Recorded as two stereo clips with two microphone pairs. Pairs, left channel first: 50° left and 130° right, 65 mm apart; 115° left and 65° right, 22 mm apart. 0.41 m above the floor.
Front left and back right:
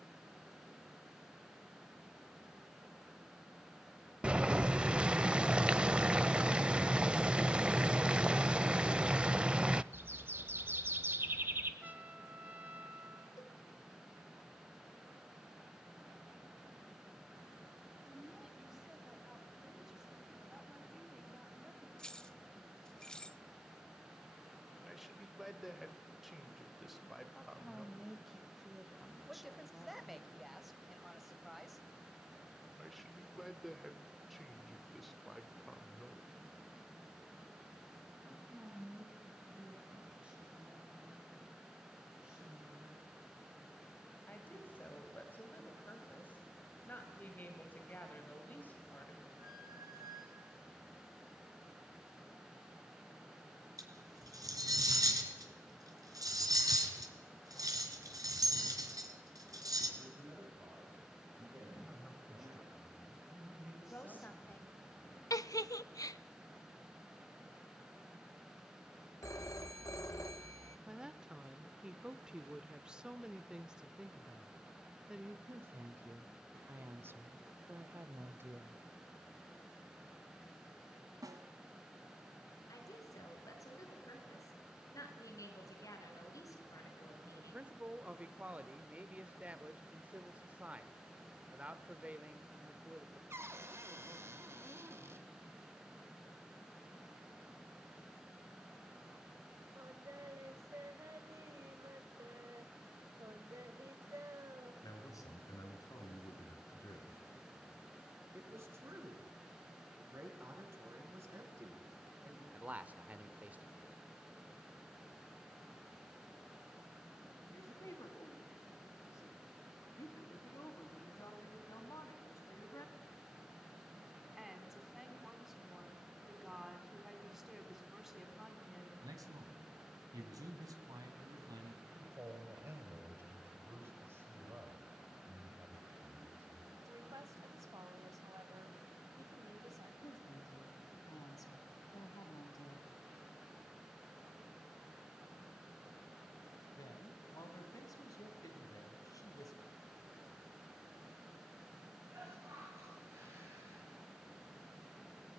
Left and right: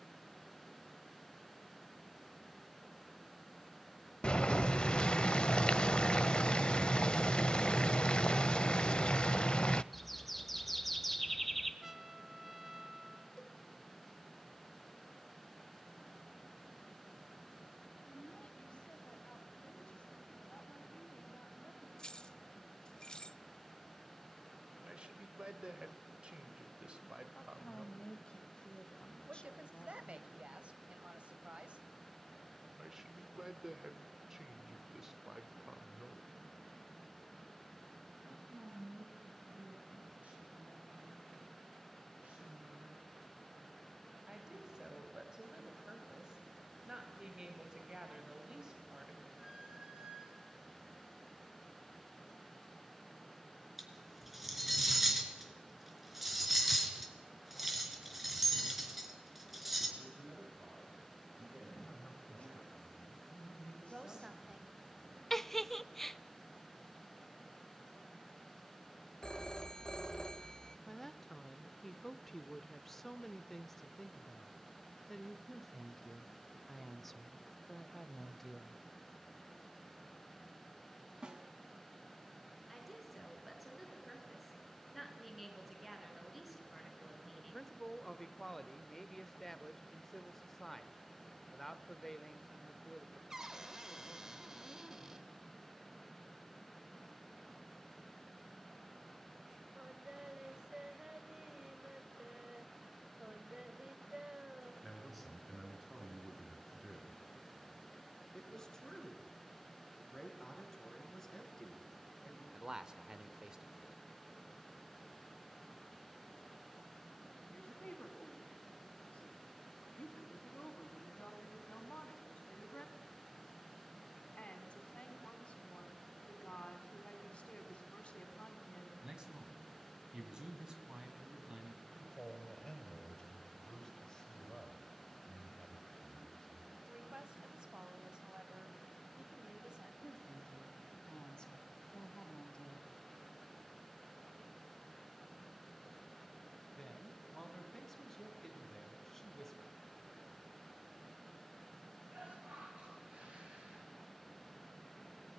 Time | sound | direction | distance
4.2 | boiling | 160° left | 0.5 m
9.9 | a bird | 160° right | 1.6 m
11.8 | a trumpet | 120° right | 1.3 m
13.4 | a cowbell | 45° left | 1.9 m
18.1 | a woman speaking | 150° left | 3 m
22.0 | keys jangling | 125° left | 0.5 m
24.8 | a man speaking | 45° right | 2 m
27.4 | a woman speaking | 145° left | 1.4 m
29.3 | a woman speaking | 45° right | 1.7 m
32.8 | a man speaking | 45° right | 1.5 m
38.2 | a woman speaking | 55° right | 3.5 m
44.3 | a woman speaking | 10° right | 3 m
49.4 | a squeak | 115° right | 6.5 m
53.8 | cutlery clinking | 150° right | 3.5 m
60.0 | a man speaking | 80° right | 5.5 m
61.6 | a man speaking | 150° left | 4.5 m
63.9 | a woman speaking | 10° right | 2.5 m
65.3 | a giggle | 35° left | 0.5 m
69.2 | a phone ringing | 65° left | 1.0 m
70.9 | a woman speaking | straight behind | 0.9 m
75.5 | a woman speaking | 160° right | 1.4 m
81.2 | a snare drum | 115° right | 2.0 m
82.7 | a woman speaking | 20° left | 5.5 m
87.4 | a man speaking | 175° right | 1.2 m
93.3 | a cupboard door | 120° right | 1.9 m
99.8 | singing | 115° right | 1.6 m
104.8 | a man speaking | 20° left | 5.5 m
108.3 | a man speaking | 175° right | 6 m
112.5 | a man speaking | 90° right | 1.6 m
117.5 | a woman speaking | 85° left | 3.5 m
124.4 | a woman speaking | 150° left | 4 m
129.0 | a man speaking | 120° right | 3.5 m
131.8 | a man speaking | straight behind | 8 m
136.8 | a woman speaking | 115° right | 2.5 m
140.0 | a woman speaking | 60° left | 2.5 m
146.8 | a man speaking | 35° left | 4 m
152.0 | a cough | 85° right | 8 m